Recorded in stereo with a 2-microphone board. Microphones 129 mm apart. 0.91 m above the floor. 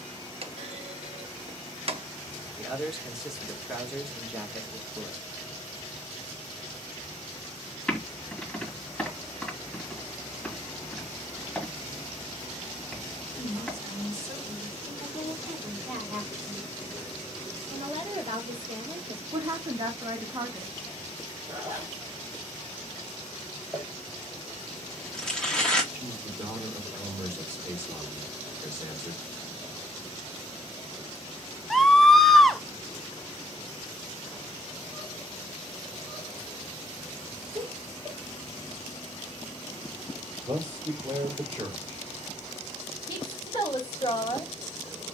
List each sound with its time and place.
0.4 s a clunk: 55° right (ahead or behind), 0.6 m
2.6 s a man speaking: 5° right (ahead or behind), 1.2 m
7.9 s typing on a keyboard: 10° left (ahead or behind), 2.0 m
13.4 s a woman speaking: 25° right (ahead or behind), 3 m
17.7 s a woman speaking: 60° right (ahead or behind), 3 m
19.3 s a woman speaking: 25° right (ahead or behind), 1.0 m
21.5 s a zipper: 25° right (ahead or behind), 4 m
23.7 s crumpling: 5° left (ahead or behind), 1.2 m
25.9 s a man speaking: 20° right (ahead or behind), 2.5 m
31.7 s a scream: centre (ahead or behind), 0.5 m
37.5 s laughter: 35° right (ahead or behind), 1.4 m
40.4 s a man speaking: 30° right (ahead or behind), 3 m
43.1 s a woman speaking: 30° left (ahead or behind), 2.0 m